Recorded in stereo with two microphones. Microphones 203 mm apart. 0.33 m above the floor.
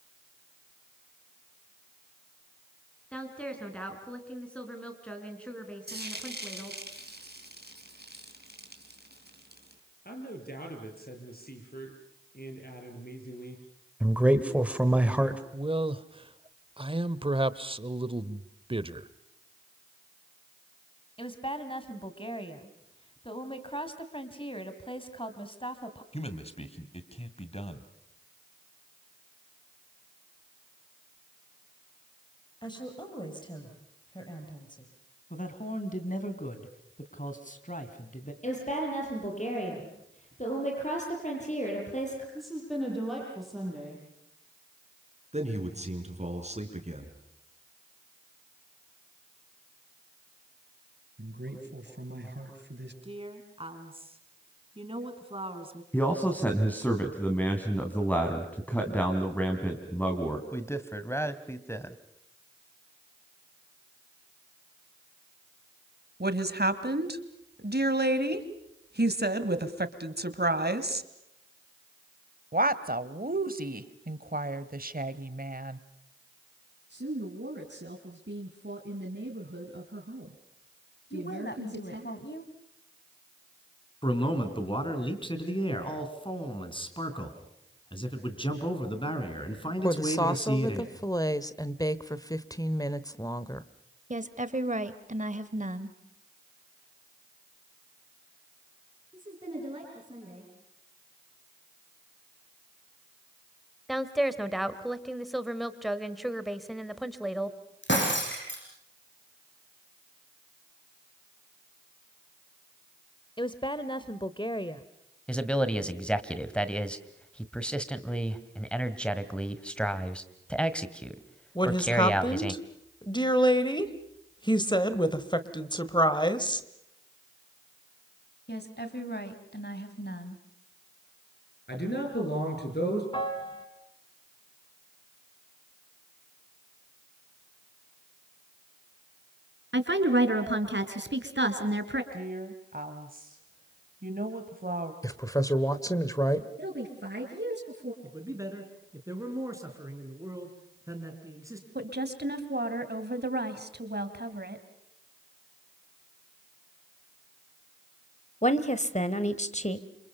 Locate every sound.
3.1 s a woman speaking: 5° left (ahead or behind), 4.5 m
5.9 s frying: 55° right (ahead or behind), 3 m
10.1 s a man speaking: 55° left (ahead or behind), 6.5 m
14.0 s a man speaking: 5° right (ahead or behind), 1.5 m
15.5 s a man speaking: 25° right (ahead or behind), 1.0 m
21.2 s a woman speaking: 25° left (ahead or behind), 2.5 m
26.1 s a man speaking: 30° left (ahead or behind), 2.5 m
32.6 s a woman speaking: 25° left (ahead or behind), 7 m
35.3 s a man speaking: 40° left (ahead or behind), 3 m
38.4 s a woman speaking: 40° left (ahead or behind), 8.5 m
42.4 s a woman speaking: centre (ahead or behind), 9 m
45.3 s a man speaking: 35° right (ahead or behind), 4.5 m
51.2 s a man speaking: 65° right (ahead or behind), 7 m
53.0 s a woman speaking: 30° right (ahead or behind), 3.5 m
55.9 s a man speaking: 10° left (ahead or behind), 2.5 m
60.5 s a man speaking: 15° left (ahead or behind), 1.7 m
66.2 s a woman speaking: 55° right (ahead or behind), 2.0 m
72.5 s a woman speaking: 50° right (ahead or behind), 1.3 m
76.9 s a woman speaking: 65° right (ahead or behind), 2.5 m
81.1 s a woman speaking: 65° left (ahead or behind), 2.5 m
84.0 s a man speaking: 25° left (ahead or behind), 3.5 m
89.8 s a woman speaking: 20° left (ahead or behind), 0.8 m
94.1 s a woman speaking: 40° right (ahead or behind), 1.3 m
99.1 s a woman speaking: 25° right (ahead or behind), 6 m
103.9 s a woman speaking: centre (ahead or behind), 1.5 m
107.8 s breaking glass: 70° left (ahead or behind), 9.5 m
113.4 s a woman speaking: 25° left (ahead or behind), 0.9 m
115.3 s a man speaking: 5° left (ahead or behind), 1.5 m
121.5 s a woman speaking: 25° left (ahead or behind), 1.6 m
128.5 s a woman speaking: 60° left (ahead or behind), 3 m
131.7 s a man speaking: 60° left (ahead or behind), 6.5 m
133.1 s a piano: 25° left (ahead or behind), 2.5 m
139.7 s a woman speaking: 70° right (ahead or behind), 3 m
142.1 s a woman speaking: 50° right (ahead or behind), 1.6 m
145.0 s a man speaking: 15° left (ahead or behind), 1.4 m
146.6 s a woman speaking: 60° right (ahead or behind), 5 m
148.0 s a man speaking: 15° right (ahead or behind), 4.5 m
151.8 s a woman speaking: 55° right (ahead or behind), 2.5 m
158.4 s a woman speaking: 35° left (ahead or behind), 1.3 m